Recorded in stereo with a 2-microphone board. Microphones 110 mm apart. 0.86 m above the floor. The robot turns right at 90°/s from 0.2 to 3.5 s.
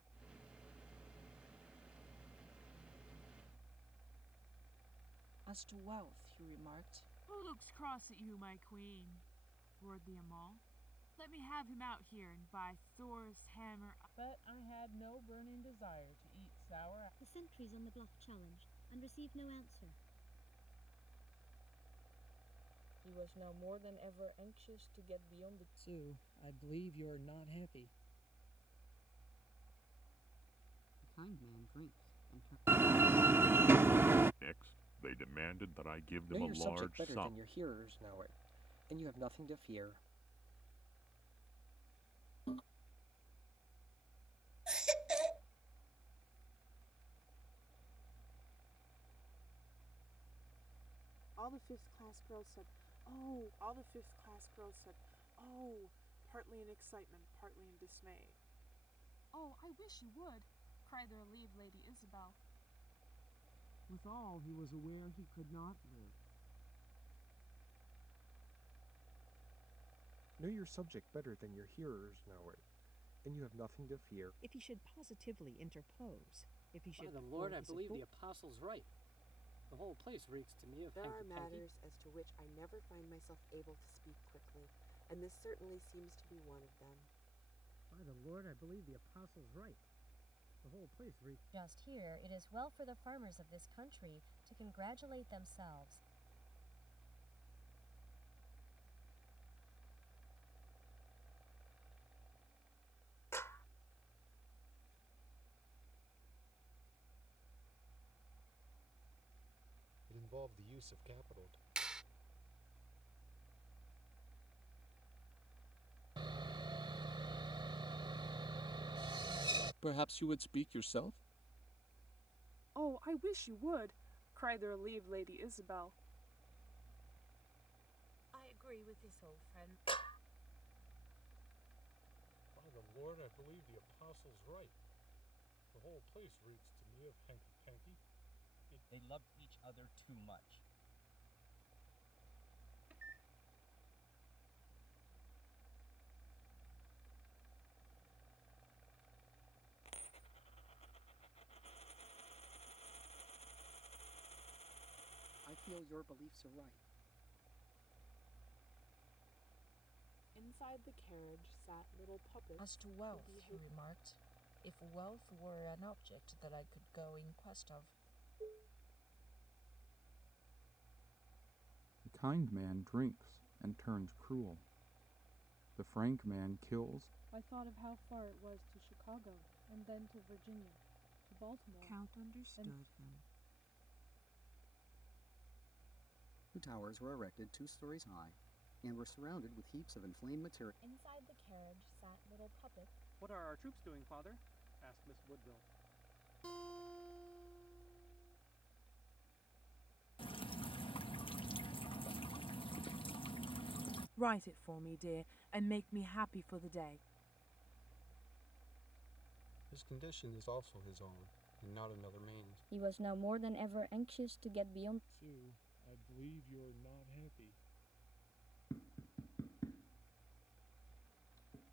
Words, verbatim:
As to wealth, you remarked. Who looks cross at you, my queen? Roared the Amal. Let me have him out here and buy Thor's hammer. But I had no burning desire to eat sour. The sentries on the bluff challenged, and received no answer. He was now more than ever anxious to get beyond the... Sue, I believe you are not happy. The kind man drinks and turns... Next, they demanded that I give them know a your large subject better sum. Than your hearers know it, and you have nothing to fear. All the fifth class girls said, oh, all the fifth class girls said, oh, partly in excitement, partly in dismay. Oh, I wish you would, cried their lead Lady Isabel. Withal, he was aware he could not live. Know your subject better than your hearers know it, and you have nothing to fear. If he should positively interpose, if he should... By the Lord, I believe the apostle's right. The whole place reeks to me of There are matters as to which I never find myself able to speak quickly, and this certainly seems to be one of them. By the Lord, I believe the apostle's right. The whole place reeks... Just here, it is well for the farmers of this country to congratulate themselves. It involved the use of capital. Perhaps you would speak yourself? Oh, I wish you would, cried the relieved Lady Isabel. I agree with this old friend. By the Lord, I believe the apostle's right. The whole place reeks to me of hanky-panky. It... They loved each other too much. I feel your beliefs are right. Inside the carriage sat little puppets. As to wealth, he remarked, if wealth were an object that I could go in quest of. The kind man drinks and turns cruel. The frank man kills. I thought of how far it was to Chicago, and then to Virginia, to Baltimore. Count understood him. The towers were erected two stories high, and were surrounded with heaps of inflamed material. Inside the carriage sat little puppets. What are our troops doing, Father? Asked Miss Woodville. Write it for me, dear, and make me happy for the day. His condition is also his own, and not another man's. He was now more than ever anxious to get beyond... Sue, I believe you're not happy.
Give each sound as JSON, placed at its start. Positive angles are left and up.
{"t": 5.5, "sound": "a woman speaking", "side_deg": -60}
{"t": 7.3, "sound": "a woman speaking", "side_deg": 15}
{"t": 14.2, "sound": "a woman speaking", "side_deg": 70}
{"t": 17.2, "sound": "a woman speaking", "side_deg": 85}
{"t": 23.0, "sound": "a woman speaking", "side_deg": -80}
{"t": 25.8, "sound": "a man speaking", "side_deg": 60}
{"t": 31.0, "sound": "a man speaking", "side_deg": 50}
{"t": 32.7, "sound": "a door slam", "side_deg": -25}
{"t": 34.4, "sound": "a man speaking", "side_deg": 15}
{"t": 36.3, "sound": "a man speaking", "side_deg": -60}
{"t": 42.5, "sound": "a toilet flushing", "side_deg": 60}
{"t": 44.7, "sound": "a baby crying", "side_deg": -5}
{"t": 51.4, "sound": "a woman speaking", "side_deg": 40}
{"t": 53.6, "sound": "a woman speaking", "side_deg": -20}
{"t": 59.3, "sound": "a woman speaking", "side_deg": 40}
{"t": 63.9, "sound": "a woman speaking", "side_deg": 55}
{"t": 70.4, "sound": "a man speaking", "side_deg": -25}
{"t": 74.4, "sound": "a woman speaking", "side_deg": -5}
{"t": 77.0, "sound": "a man speaking", "side_deg": -55}
{"t": 81.0, "sound": "a woman speaking", "side_deg": 30}
{"t": 87.9, "sound": "a man speaking", "side_deg": -25}
{"t": 91.5, "sound": "a woman speaking", "side_deg": -40}
{"t": 103.3, "sound": "a clap", "side_deg": 25}
{"t": 110.1, "sound": "a man speaking", "side_deg": -75}
{"t": 111.8, "sound": "a clap", "side_deg": -5}
{"t": 116.2, "sound": "sawing", "side_deg": -45}
{"t": 119.8, "sound": "a man speaking", "side_deg": 60}
{"t": 122.8, "sound": "a woman speaking", "side_deg": -30}
{"t": 128.3, "sound": "a woman speaking", "side_deg": -10}
{"t": 129.9, "sound": "a clap", "side_deg": 55}
{"t": 132.6, "sound": "a man speaking", "side_deg": 80}
{"t": 138.9, "sound": "a man speaking", "side_deg": 50}
{"t": 142.9, "sound": "a microwave", "side_deg": -15}
{"t": 149.8, "sound": "a dropped coin", "side_deg": 70}
{"t": 155.4, "sound": "a man speaking", "side_deg": 5}
{"t": 160.3, "sound": "a woman speaking", "side_deg": 75}
{"t": 162.6, "sound": "a woman speaking", "side_deg": 45}
{"t": 168.4, "sound": "dishes clattering", "side_deg": -45}
{"t": 172.1, "sound": "a man speaking", "side_deg": -30}
{"t": 177.3, "sound": "a woman speaking", "side_deg": -70}
{"t": 181.7, "sound": "a woman speaking", "side_deg": -25}
{"t": 186.5, "sound": "a man speaking", "side_deg": 35}
{"t": 190.8, "sound": "a woman speaking", "side_deg": -70}
{"t": 193.2, "sound": "a man speaking", "side_deg": 5}
{"t": 196.4, "sound": "a guitar", "side_deg": 10}
{"t": 200.2, "sound": "dripping", "side_deg": 55}
{"t": 204.2, "sound": "a woman speaking", "side_deg": 15}
{"t": 209.7, "sound": "a man speaking", "side_deg": 55}
{"t": 212.7, "sound": "a woman speaking", "side_deg": -65}
{"t": 215.1, "sound": "a man speaking", "side_deg": 80}
{"t": 218.7, "sound": "tapping", "side_deg": 30}